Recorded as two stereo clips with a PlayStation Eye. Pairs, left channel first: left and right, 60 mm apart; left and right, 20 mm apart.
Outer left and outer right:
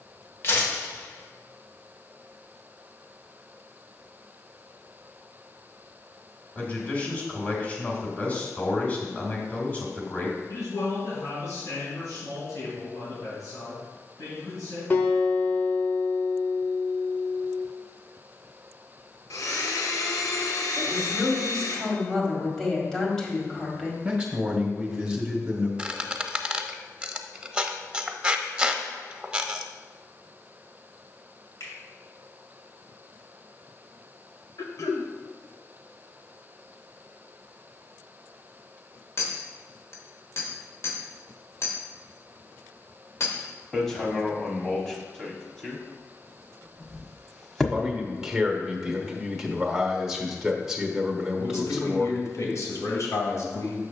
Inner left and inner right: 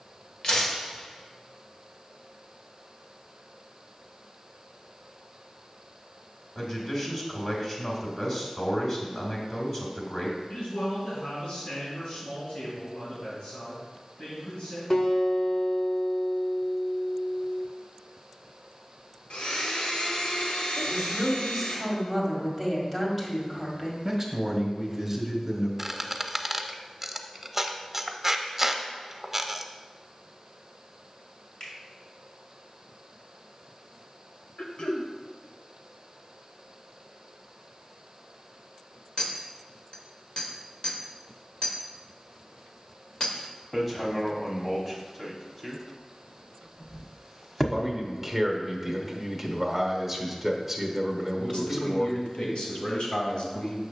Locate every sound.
0.4 s tearing paper: 40° left (ahead or behind), 1.5 m
6.5 s a man speaking: 25° left (ahead or behind), 1.3 m
10.5 s a man speaking: 70° left (ahead or behind), 3 m
14.9 s a guitar: 30° left (ahead or behind), 2.5 m
19.3 s a blender: 80° left, 1.4 m
20.8 s a woman speaking: 10° left (ahead or behind), 1.8 m
24.0 s a man speaking: 20° right (ahead or behind), 1.4 m
25.8 s a squeak: 15° right (ahead or behind), 0.5 m
31.6 s a finger snap: 60° left (ahead or behind), 2.5 m
34.6 s throat clearing: 70° left (ahead or behind), 0.7 m
39.2 s a clink: 50° left (ahead or behind), 1.0 m
43.7 s hammering: 5° left (ahead or behind), 1.2 m
47.7 s a man speaking: 10° right (ahead or behind), 1.1 m
51.4 s a man speaking: 60° left (ahead or behind), 2 m